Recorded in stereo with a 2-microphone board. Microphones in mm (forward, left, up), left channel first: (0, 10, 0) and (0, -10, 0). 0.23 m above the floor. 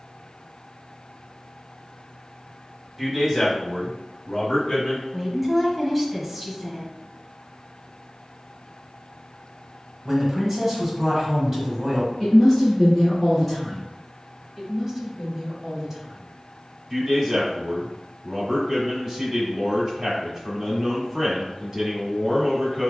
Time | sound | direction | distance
3.0 | a man speaking | centre (ahead or behind) | 1.1 m
5.1 | a woman speaking | 10° right (ahead or behind) | 1.0 m
10.1 | a man speaking | 20° right (ahead or behind) | 1.1 m
12.2 | a woman speaking | 15° right (ahead or behind) | 1.2 m
14.6 | a woman speaking | 20° right (ahead or behind) | 1.0 m
16.9 | a man speaking | 25° right (ahead or behind) | 1.8 m